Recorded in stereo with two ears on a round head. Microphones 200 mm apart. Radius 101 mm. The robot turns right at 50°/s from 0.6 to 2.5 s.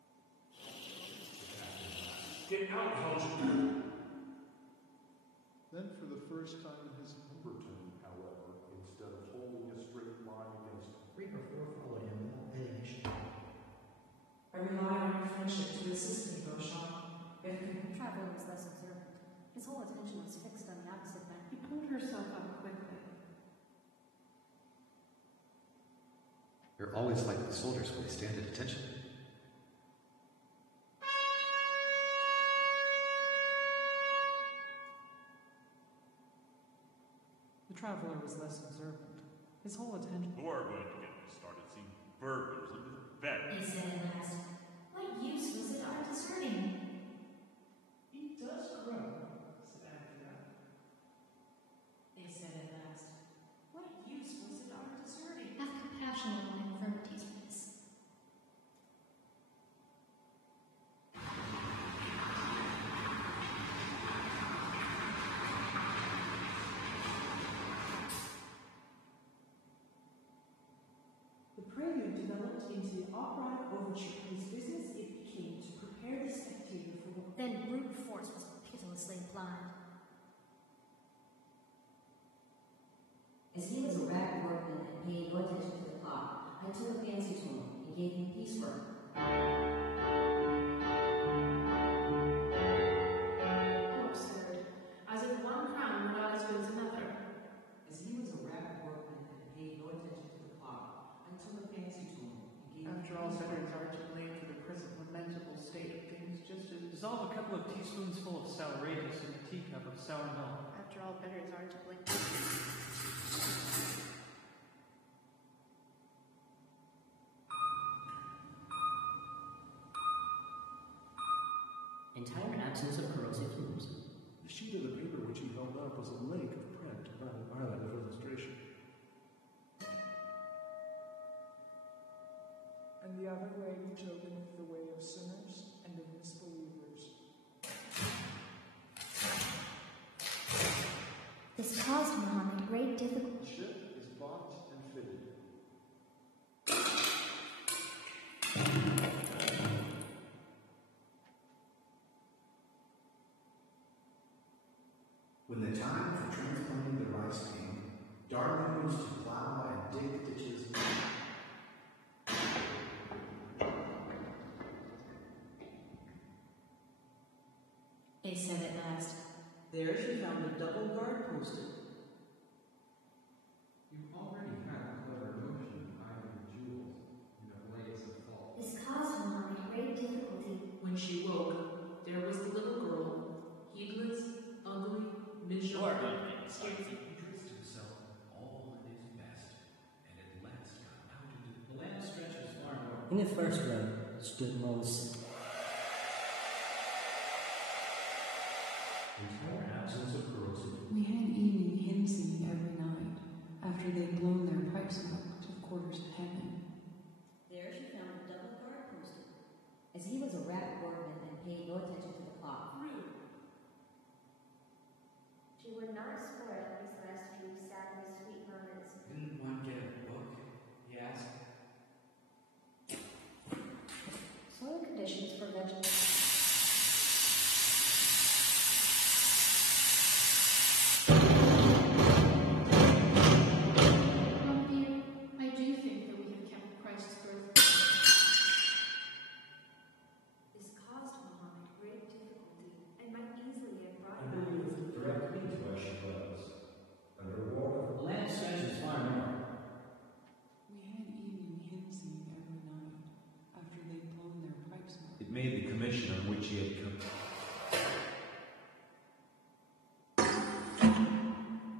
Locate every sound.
1.4 s a man speaking: 65° left (ahead or behind), 2 m; by 3.3 s 20° left (ahead or behind), 2 m
3.4 s hammering: 30° right (ahead or behind), 1.8 m
5.7 s a man speaking: 20° left (ahead or behind), 0.6 m
7.3 s a man speaking: 10° right (ahead or behind), 1.3 m
11.2 s a man speaking: 50° right (ahead or behind), 1.7 m
13.0 s tapping: 60° right (ahead or behind), 0.7 m
14.5 s a woman speaking: 15° right (ahead or behind), 2 m
17.9 s a woman speaking: 15° right (ahead or behind), 1.0 m
21.5 s a woman speaking: 5° left (ahead or behind), 1.1 m
26.8 s a man speaking: 5° left (ahead or behind), 0.9 m
31.0 s a trumpet: 20° right (ahead or behind), 2 m
37.7 s a woman speaking: centre (ahead or behind), 0.6 m
40.4 s a man speaking: 5° right (ahead or behind), 0.7 m
43.5 s a woman speaking: 45° left (ahead or behind), 3 m
48.1 s a woman speaking: 25° right (ahead or behind), 2 m
52.2 s a woman speaking: 15° left (ahead or behind), 1.7 m
55.6 s a woman speaking: 30° left (ahead or behind), 1.0 m
61.1 s boiling: 40° left (ahead or behind), 2.5 m
68.1 s a dropped coin: 50° left (ahead or behind), 1.9 m
71.6 s a woman speaking: 25° left (ahead or behind), 0.9 m
77.4 s a woman speaking: 10° left (ahead or behind), 0.8 m
83.5 s a woman speaking: 70° left (ahead or behind), 2.5 m
89.1 s a piano: 30° right (ahead or behind), 2.5 m
93.9 s a woman speaking: 65° right (ahead or behind), 2.0 m
97.9 s a woman speaking: 15° right (ahead or behind), 2.5 m
102.8 s a woman speaking: 10° left (ahead or behind), 1.1 m
106.9 s a man speaking: 5° left (ahead or behind), 0.7 m
110.7 s a woman speaking: centre (ahead or behind), 0.7 m
112.1 s writing: 5° left (ahead or behind), 2.0 m
117.5 s a camera shutter: 60° right (ahead or behind), 2.5 m
122.2 s a man speaking: 45° right (ahead or behind), 1.0 m
124.4 s a man speaking: 35° left (ahead or behind), 0.7 m
129.8 s a guitar: 50° left (ahead or behind), 3 m
133.0 s a woman speaking: 10° right (ahead or behind), 0.7 m
137.6 s tearing paper: 50° left (ahead or behind), 1.1 m
141.6 s a woman speaking: 20° right (ahead or behind), 0.6 m
143.4 s a man speaking: 5° left (ahead or behind), 1.3 m
146.7 s crushing: 15° left (ahead or behind), 1.7 m
148.6 s dripping: 45° left (ahead or behind), 0.5 m
155.5 s a man speaking: 35° left (ahead or behind), 1.7 m
160.7 s a gunshot: 10° left (ahead or behind), 2 m
162.6 s footsteps: 5° right (ahead or behind), 0.7 m; by 166.3 s 55° left (ahead or behind), 2 m
168.2 s a woman speaking: 20° right (ahead or behind), 0.9 m
169.7 s a woman speaking: 20° left (ahead or behind), 1.2 m
173.9 s a man speaking: 50° left (ahead or behind), 1.3 m
178.6 s a woman speaking: 50° right (ahead or behind), 2.5 m
180.8 s a woman speaking: 55° left (ahead or behind), 1.6 m
185.7 s a man speaking: 25° right (ahead or behind), 1.0 m
187.1 s a man speaking: 5° right (ahead or behind), 2.5 m
191.7 s a man speaking: 60° left (ahead or behind), 2 m
193.1 s a man speaking: 25° right (ahead or behind), 0.6 m
195.1 s a hair dryer: centre (ahead or behind), 0.7 m
199.2 s a man speaking: 55° left (ahead or behind), 1.2 m
200.9 s a woman speaking: 20° left (ahead or behind), 0.9 m
207.5 s a woman speaking: 30° left (ahead or behind), 1.1 m
209.9 s a woman speaking: 20° left (ahead or behind), 0.7 m
212.7 s a woman speaking: 75° left (ahead or behind), 2.5 m
215.6 s a woman speaking: 5° right (ahead or behind), 2 m
219.1 s a man speaking: 40° left (ahead or behind), 1.9 m
222.9 s footsteps: 45° left (ahead or behind), 0.9 m; by 224.2 s 10° right (ahead or behind), 1.8 m
224.5 s a woman speaking: 5° left (ahead or behind), 1.1 m
225.8 s frying: centre (ahead or behind), 1.0 m
231.1 s a drill: 60° right (ahead or behind), 0.6 m
234.4 s a woman speaking: 45° right (ahead or behind), 0.9 m
237.6 s breaking glass: 65° left (ahead or behind), 1.5 m
240.5 s a woman speaking: 65° left (ahead or behind), 1.3 m
244.2 s a man speaking: 35° right (ahead or behind), 3 m
248.0 s a man speaking: 20° right (ahead or behind), 1.5 m
250.7 s a woman speaking: 20° right (ahead or behind), 0.8 m
255.2 s a man speaking: 5° left (ahead or behind), 0.8 m
257.0 s a sliding door: 25° right (ahead or behind), 1.3 m
260.2 s a toilet flushing: 45° right (ahead or behind), 0.5 m